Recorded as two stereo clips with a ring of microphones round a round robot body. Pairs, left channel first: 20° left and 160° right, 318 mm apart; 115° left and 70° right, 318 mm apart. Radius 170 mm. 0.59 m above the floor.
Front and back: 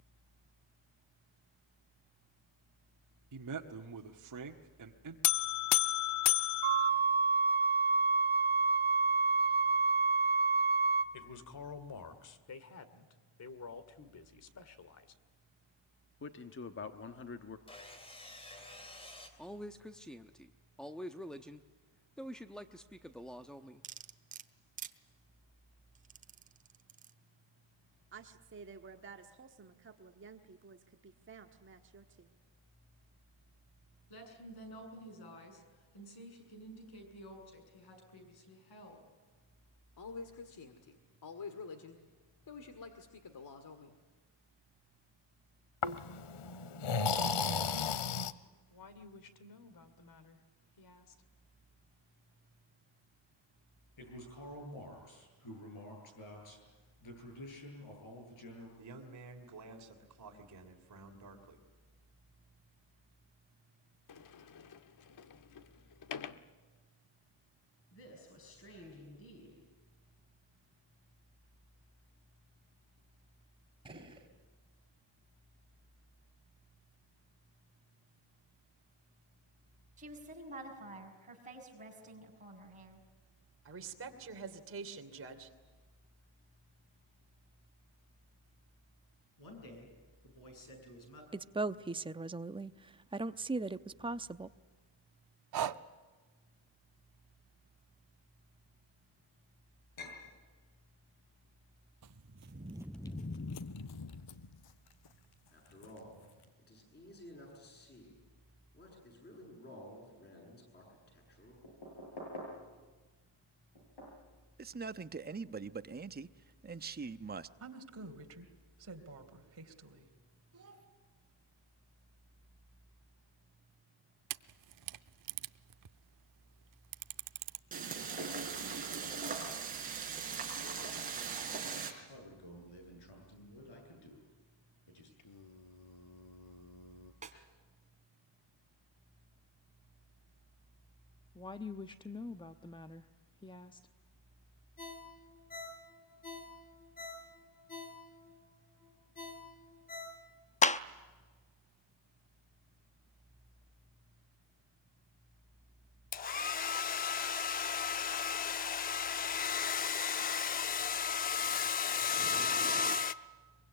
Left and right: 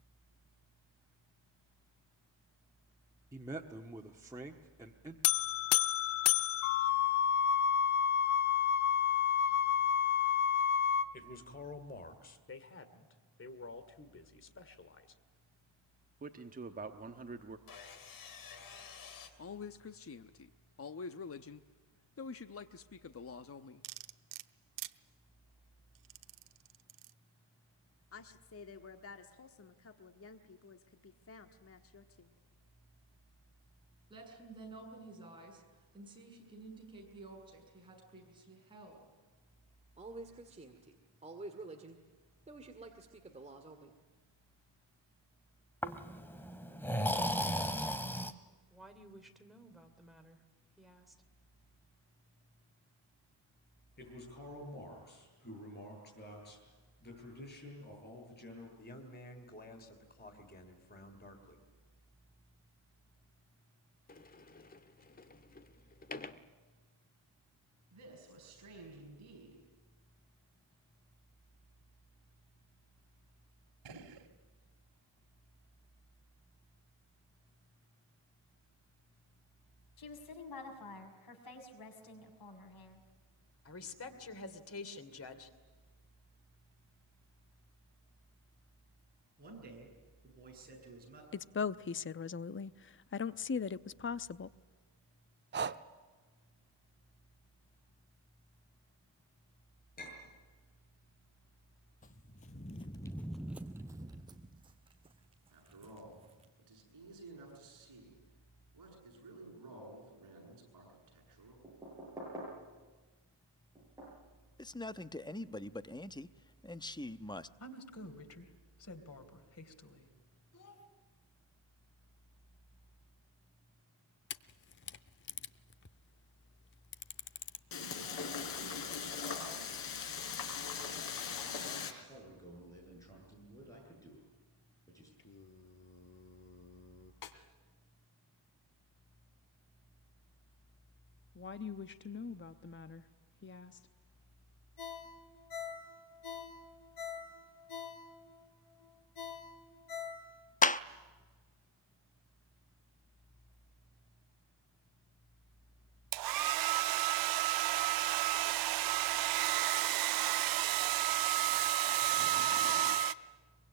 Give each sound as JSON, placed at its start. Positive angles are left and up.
{"t": 3.3, "sound": "a man speaking", "azimuth_deg": -145, "distance_m": 1.4}
{"t": 5.2, "sound": "a buzzer", "azimuth_deg": 65, "distance_m": 0.5}
{"t": 6.6, "sound": "a flute", "azimuth_deg": 145, "distance_m": 1.1}
{"t": 11.1, "sound": "a man speaking", "azimuth_deg": 50, "distance_m": 2.5}
{"t": 12.5, "sound": "a man speaking", "azimuth_deg": 60, "distance_m": 1.9}
{"t": 16.2, "sound": "a man speaking", "azimuth_deg": -15, "distance_m": 1.1}
{"t": 17.7, "sound": "sawing", "azimuth_deg": 95, "distance_m": 3.0}
{"t": 19.4, "sound": "a man speaking", "azimuth_deg": 110, "distance_m": 0.8}
{"t": 23.8, "sound": "cutlery clinking", "azimuth_deg": -90, "distance_m": 0.9}
{"t": 28.1, "sound": "a woman speaking", "azimuth_deg": 155, "distance_m": 1.2}
{"t": 34.1, "sound": "a woman speaking", "azimuth_deg": 10, "distance_m": 7.0}
{"t": 40.0, "sound": "a man speaking", "azimuth_deg": 0, "distance_m": 1.8}
{"t": 45.8, "sound": "snoring", "azimuth_deg": 30, "distance_m": 0.9}
{"t": 48.7, "sound": "a woman speaking", "azimuth_deg": 20, "distance_m": 2.5}
{"t": 54.0, "sound": "a man speaking", "azimuth_deg": 50, "distance_m": 10.0}
{"t": 58.8, "sound": "a man speaking", "azimuth_deg": 170, "distance_m": 3.0}
{"t": 64.1, "sound": "a sliding door", "azimuth_deg": 50, "distance_m": 1.1}
{"t": 67.9, "sound": "a woman speaking", "azimuth_deg": -30, "distance_m": 5.5}
{"t": 73.8, "sound": "a gunshot", "azimuth_deg": -80, "distance_m": 2.5}
{"t": 80.0, "sound": "a woman speaking", "azimuth_deg": 135, "distance_m": 6.0}
{"t": 83.7, "sound": "a woman speaking", "azimuth_deg": 155, "distance_m": 3.0}
{"t": 89.4, "sound": "a man speaking", "azimuth_deg": -5, "distance_m": 9.0}
{"t": 91.3, "sound": "a woman speaking", "azimuth_deg": 135, "distance_m": 0.7}
{"t": 95.5, "sound": "breathing", "azimuth_deg": -125, "distance_m": 0.7}
{"t": 100.0, "sound": "a clink", "azimuth_deg": 50, "distance_m": 8.5}
{"t": 102.0, "sound": "footsteps", "azimuth_deg": 175, "distance_m": 0.9}
{"t": 105.5, "sound": "a man speaking", "azimuth_deg": -40, "distance_m": 8.5}
{"t": 111.6, "sound": "knocking", "azimuth_deg": 15, "distance_m": 10.0}
{"t": 114.6, "sound": "a man speaking", "azimuth_deg": 180, "distance_m": 0.8}
{"t": 117.6, "sound": "a woman speaking", "azimuth_deg": 155, "distance_m": 3.0}
{"t": 120.5, "sound": "a child speaking", "azimuth_deg": 155, "distance_m": 4.5}
{"t": 124.3, "sound": "a camera shutter", "azimuth_deg": 170, "distance_m": 0.6}
{"t": 127.7, "sound": "frying", "azimuth_deg": 135, "distance_m": 4.5}
{"t": 132.0, "sound": "a man speaking", "azimuth_deg": 30, "distance_m": 9.5}
{"t": 135.2, "sound": "singing", "azimuth_deg": 55, "distance_m": 2.5}
{"t": 137.2, "sound": "a snare drum", "azimuth_deg": 135, "distance_m": 1.9}
{"t": 141.3, "sound": "a woman speaking", "azimuth_deg": 90, "distance_m": 0.8}
{"t": 144.8, "sound": "a ringtone", "azimuth_deg": 90, "distance_m": 6.5}
{"t": 150.6, "sound": "a clap", "azimuth_deg": 70, "distance_m": 0.6}
{"t": 156.1, "sound": "a hair dryer", "azimuth_deg": -40, "distance_m": 0.5}